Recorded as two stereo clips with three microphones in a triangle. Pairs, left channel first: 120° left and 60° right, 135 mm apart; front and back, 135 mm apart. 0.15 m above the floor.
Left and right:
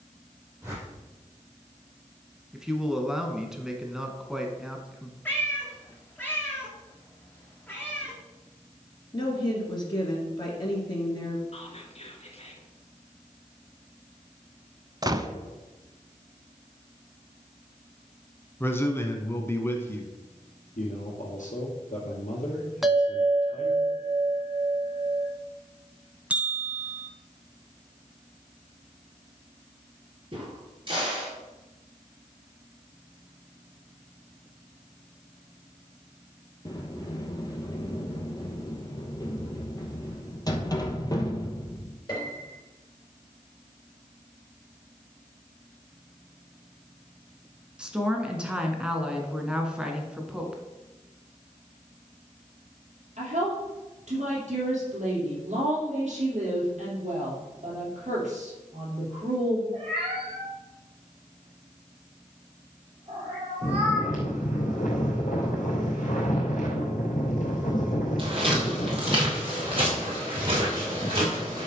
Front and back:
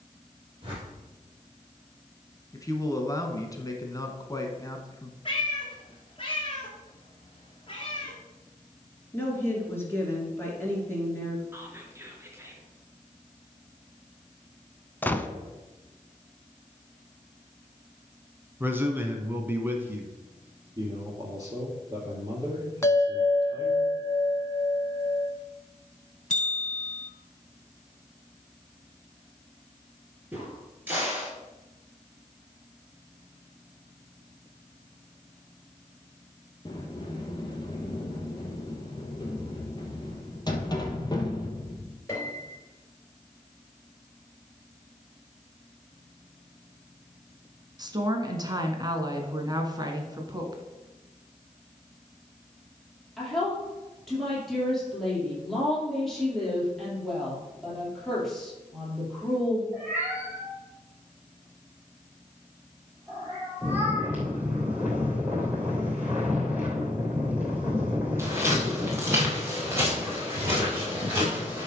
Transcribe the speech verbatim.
If you will allow me to make a not quite apt com- No hint was given by anything there. Razumihin will be with you. You know also that my mother has been tired. Storm and Time allied were now fighting for Pope. A health to my dearest lady, long may she live and well, but a curse on the cruel.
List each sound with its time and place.
0.6 s a whoosh: 125° right, 3.5 m
2.5 s a man speaking: 25° left, 1.3 m
5.2 s a cat meowing: 45° left, 1.7 m
9.1 s a woman speaking: 70° left, 2.5 m
11.5 s whispering: 115° left, 1.8 m
15.0 s a gunshot: 60° right, 0.7 m
18.6 s a man speaking: 145° left, 1.2 m
20.8 s a man speaking: 120° left, 3 m
22.8 s a bell: 25° left, 1.0 m
26.3 s a bell: 20° left, 0.6 m
30.3 s a crack: 105° right, 3.5 m
36.6 s a sliding door: 60° left, 1.3 m
42.1 s a piano: 65° left, 3.5 m
47.8 s a woman speaking: 140° right, 1.4 m
53.2 s a woman speaking: 90° right, 4 m
59.7 s a cat meowing: 105° right, 3 m
63.6 s snoring: 105° left, 3 m
68.2 s footsteps: 110° right, 3 m